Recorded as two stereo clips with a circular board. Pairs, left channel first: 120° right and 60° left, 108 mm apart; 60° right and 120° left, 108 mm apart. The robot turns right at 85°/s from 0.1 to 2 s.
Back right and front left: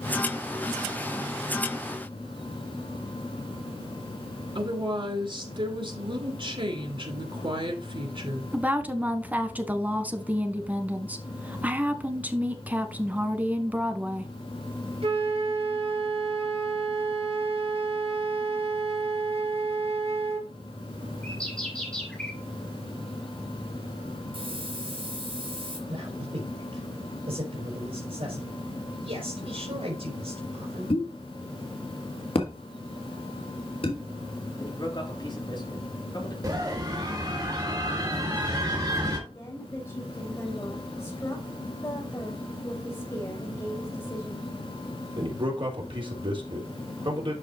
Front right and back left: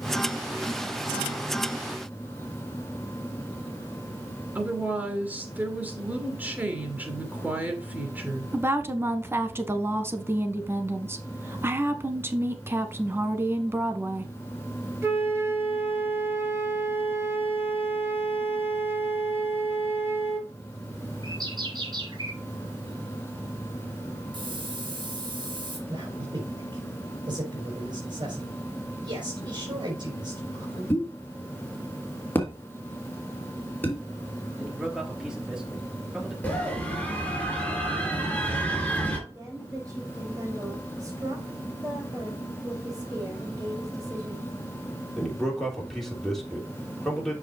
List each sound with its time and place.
4.5 s a woman speaking: 50° left, 2.5 m
8.5 s a woman speaking: 110° left, 1.0 m
15.0 s a flute: 55° left, 2 m
21.2 s a bird: 160° left, 3.5 m
24.3 s a hiss: 80° left, 4 m
25.9 s a man speaking: 80° left, 4 m
30.9 s a pop: 130° right, 3 m
34.6 s a man speaking: 155° right, 2.5 m
36.4 s a scream: 10° left, 3 m
39.3 s a woman speaking: 175° right, 5 m
45.2 s a man speaking: 25° left, 4 m